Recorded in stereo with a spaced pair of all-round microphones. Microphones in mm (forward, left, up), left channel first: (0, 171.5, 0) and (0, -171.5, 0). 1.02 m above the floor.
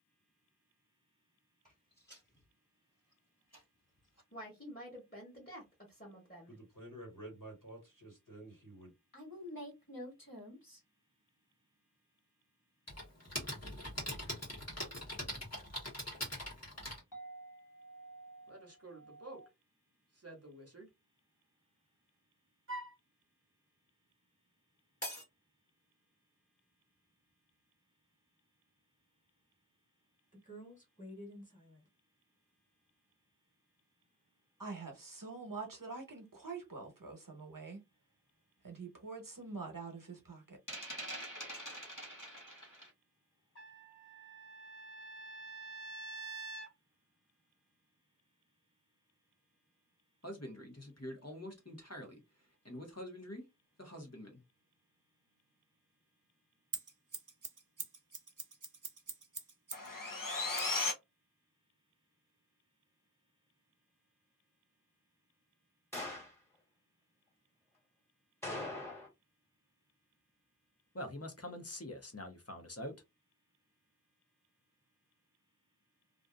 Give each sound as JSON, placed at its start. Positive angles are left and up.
{"t": 1.6, "sound": "footsteps", "side_deg": 25, "distance_m": 1.5}
{"t": 4.3, "sound": "a woman speaking", "side_deg": 25, "distance_m": 1.0}
{"t": 6.5, "sound": "a man speaking", "side_deg": 65, "distance_m": 1.7}
{"t": 9.1, "sound": "a woman speaking", "side_deg": 80, "distance_m": 1.5}
{"t": 12.9, "sound": "typing on a keyboard", "side_deg": 45, "distance_m": 1.1}
{"t": 17.1, "sound": "a clink", "side_deg": 70, "distance_m": 1.5}
{"t": 18.5, "sound": "a woman speaking", "side_deg": -45, "distance_m": 0.9}
{"t": 22.7, "sound": "a flute", "side_deg": -35, "distance_m": 0.7}
{"t": 25.0, "sound": "breaking glass", "side_deg": 55, "distance_m": 1.5}
{"t": 30.3, "sound": "a woman speaking", "side_deg": 20, "distance_m": 1.5}
{"t": 34.6, "sound": "a woman speaking", "side_deg": -70, "distance_m": 0.9}
{"t": 40.7, "sound": "a rattle", "side_deg": 60, "distance_m": 1.4}
{"t": 43.5, "sound": "a trumpet", "side_deg": 35, "distance_m": 1.2}
{"t": 50.2, "sound": "a man speaking", "side_deg": 45, "distance_m": 1.0}
{"t": 56.7, "sound": "scissors", "side_deg": -60, "distance_m": 0.6}
{"t": 59.7, "sound": "sawing", "side_deg": 70, "distance_m": 0.6}
{"t": 65.9, "sound": "a gunshot", "side_deg": 5, "distance_m": 1.4}
{"t": 71.0, "sound": "a man speaking", "side_deg": 45, "distance_m": 0.6}